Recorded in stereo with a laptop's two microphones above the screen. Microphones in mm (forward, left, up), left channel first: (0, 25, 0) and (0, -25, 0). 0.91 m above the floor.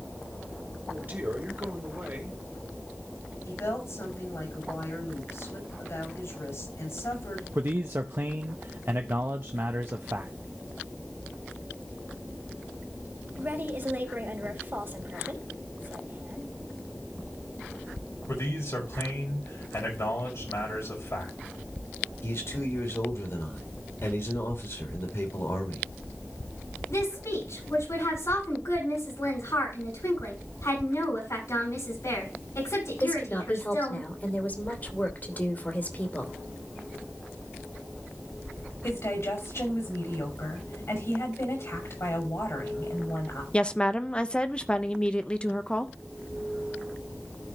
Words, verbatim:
Oh dear, you're going away. He felt something like a wire loop slip about his wrist and suffered. For these are plain and acknowledged matters of fact. Reddy is laboring under a false impression, said Anne. For these are plain and acknowledged matters of fact. He's two years older than I, and he's an officer in the Papal Army. This speech, which would have softened good Missus Lynde's heart in a twinkling, had no effect on Missus Baird, except to irritate her still. This could not be helped now, and there was much work to do for his people. His digestion was mediocre, and he had been attacked by a watering in one eye. Yes, madam, I said, responding immediately to her call.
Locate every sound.
0.9 s a man speaking: 40° right (ahead or behind), 2.5 m
3.5 s a woman speaking: 70° left (ahead or behind), 5.5 m
7.5 s a man speaking: 50° right (ahead or behind), 0.6 m
13.4 s a woman speaking: 45° right (ahead or behind), 3 m
18.3 s a man speaking: 75° left (ahead or behind), 4.5 m
22.2 s a man speaking: 65° left (ahead or behind), 3 m
26.9 s a woman speaking: 85° left, 8.5 m
33.0 s a woman speaking: 40° left (ahead or behind), 3 m
38.8 s a woman speaking: 70° left (ahead or behind), 5.5 m
43.5 s a woman speaking: 20° left (ahead or behind), 0.8 m